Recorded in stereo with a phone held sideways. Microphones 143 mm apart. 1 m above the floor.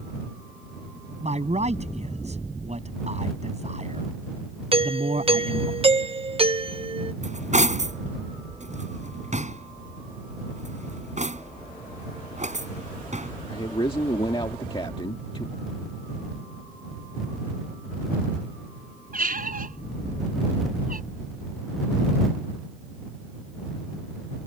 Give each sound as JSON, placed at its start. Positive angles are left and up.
{"t": 1.2, "sound": "a man speaking", "side_deg": -45}
{"t": 4.7, "sound": "a doorbell", "side_deg": -40}
{"t": 7.2, "sound": "cutlery clinking", "side_deg": -50}
{"t": 13.5, "sound": "a man speaking", "side_deg": 35}
{"t": 19.1, "sound": "a squeak", "side_deg": -70}